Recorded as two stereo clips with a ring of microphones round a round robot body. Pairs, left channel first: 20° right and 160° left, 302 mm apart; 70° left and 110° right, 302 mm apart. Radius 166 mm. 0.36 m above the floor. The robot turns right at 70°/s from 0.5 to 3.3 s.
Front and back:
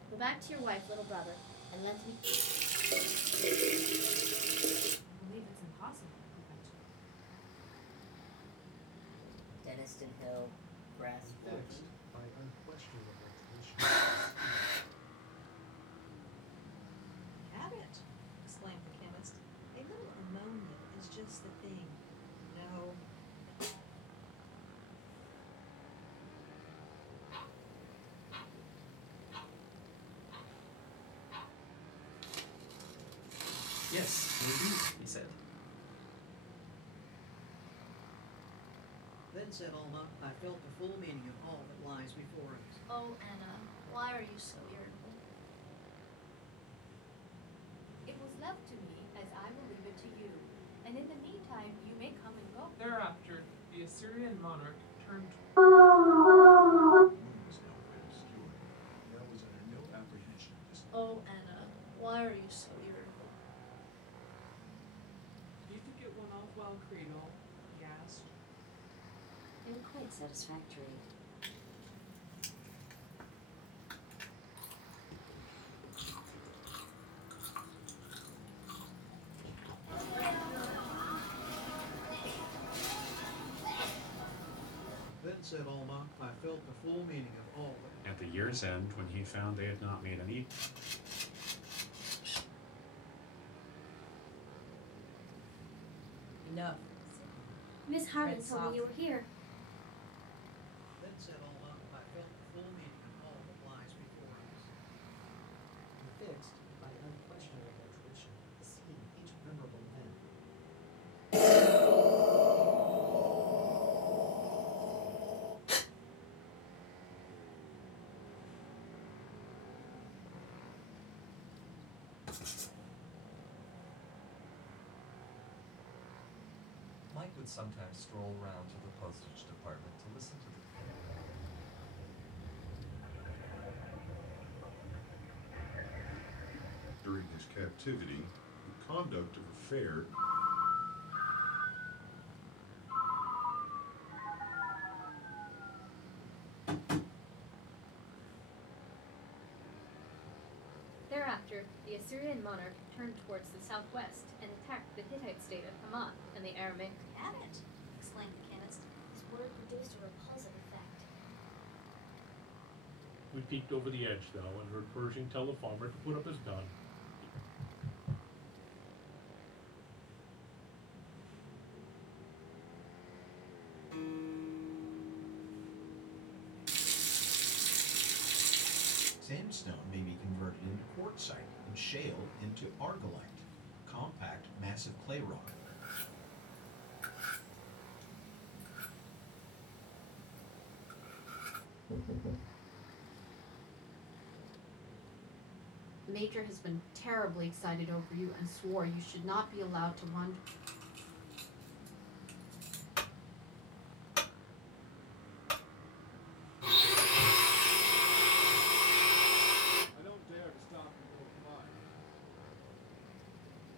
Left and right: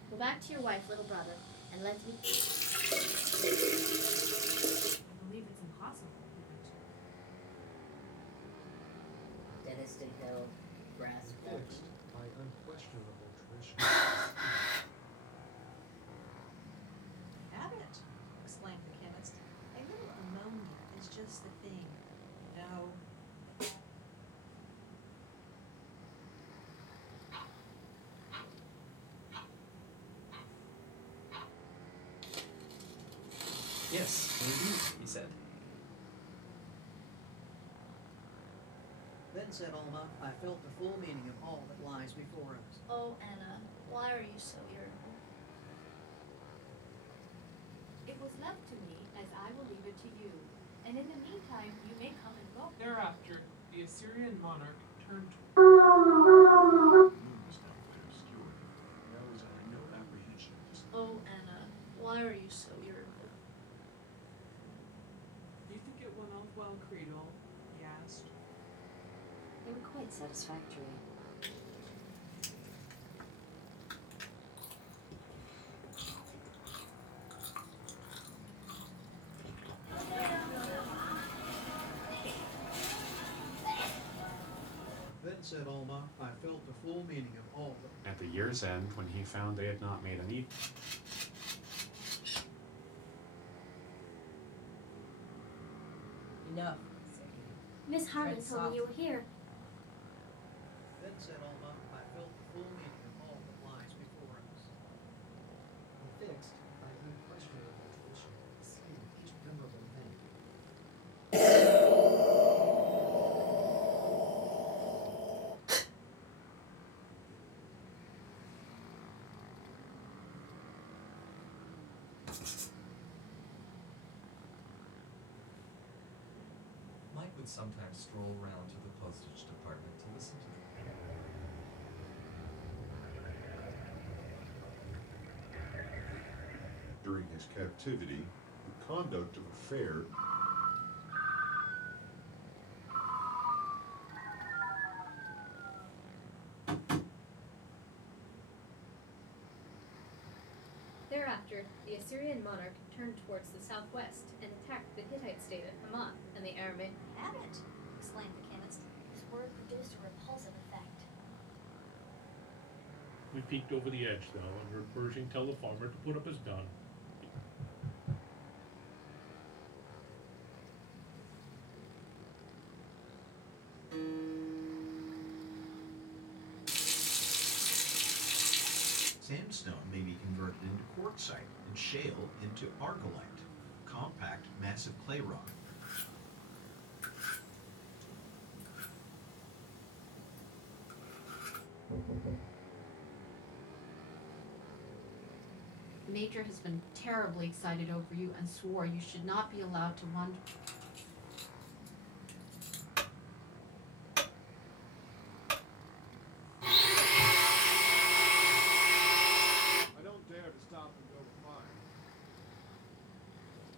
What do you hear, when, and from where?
0.1 s a woman speaking: 175° right, 1.0 m; by 2.1 s 60° right, 1.0 m
2.2 s a running tap: 105° left, 0.5 m; by 5.0 s straight behind, 0.5 m
5.1 s a woman speaking: 85° left, 1.7 m
9.3 s footsteps: 30° right, 1.3 m; by 12.2 s 50° left, 1.0 m
11.2 s a man speaking: 20° right, 1.6 m
13.8 s breathing: 15° right, 1.6 m
17.3 s a woman speaking: 80° right, 1.2 m
23.6 s a snare drum: 70° right, 1.6 m
27.3 s ticking: 55° right, 2.0 m
32.2 s tearing paper: straight behind, 0.6 m
33.9 s a man speaking: 55° right, 1.2 m
39.3 s a man speaking: 5° right, 1.1 m
42.9 s a woman speaking: 45° right, 2.5 m
48.1 s a woman speaking: 80° right, 2 m
52.8 s a woman speaking: 50° right, 2.5 m
55.6 s an alarm: 130° right, 1.2 m
57.1 s a man speaking: 70° right, 1.7 m
60.9 s a woman speaking: 60° right, 2 m
65.7 s a woman speaking: 160° right, 1.1 m
69.6 s a woman speaking: 35° right, 1.5 m
71.4 s tearing paper: 60° left, 1.2 m
74.6 s chewing: 20° left, 0.9 m
79.9 s a sneeze: 35° left, 0.9 m
85.2 s a man speaking: 25° left, 1.0 m
88.0 s a man speaking: 45° right, 1.0 m
90.5 s a camera shutter: 20° right, 1.1 m
96.4 s a woman speaking: 35° left, 1.6 m
97.9 s a woman speaking: 110° left, 1.0 m
101.0 s a man speaking: 30° right, 1.7 m
106.0 s a man speaking: 100° right, 1.8 m
111.3 s an explosion: 5° left, 1.1 m
115.7 s a gasp: 55° right, 0.6 m
122.3 s writing: 75° right, 2.0 m
127.1 s a man speaking: 65° left, 1.7 m
130.8 s breathing: 45° right, 1.9 m
137.0 s a man speaking: 35° right, 1.3 m
140.1 s a ringtone: 90° right, 2.0 m
146.7 s tapping: 80° right, 2.5 m
151.1 s a woman speaking: 60° left, 1.4 m
157.0 s a woman speaking: 40° right, 2 m
159.1 s a woman speaking: 55° right, 1.9 m
163.3 s a man speaking: 140° right, 1.1 m
167.3 s knocking: 80° right, 2.5 m
173.9 s a guitar: 75° right, 2.0 m
176.7 s a running tap: 155° left, 0.6 m
179.2 s a man speaking: 85° right, 2.5 m
185.5 s cutlery clinking: 60° left, 1.1 m
191.9 s knocking: 95° right, 1.8 m
196.1 s a woman speaking: 85° left, 1.5 m
200.5 s a squeak: 135° left, 1.2 m
203.0 s a clunk: 60° right, 1.9 m
206.6 s a blender: 30° right, 1.9 m
209.9 s a man speaking: 35° right, 0.8 m